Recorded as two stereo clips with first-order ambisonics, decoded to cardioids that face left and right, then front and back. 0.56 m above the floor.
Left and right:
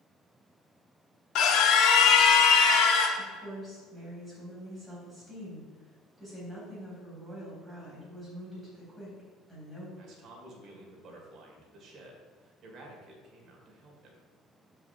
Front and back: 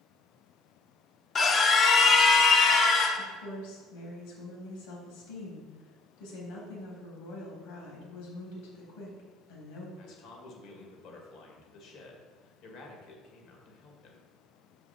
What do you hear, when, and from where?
1.4 s a scream: 65° left, 0.9 m; by 3.1 s 55° left, 2 m
3.2 s a woman speaking: 5° right, 3.5 m
10.0 s a man speaking: 40° right, 2.0 m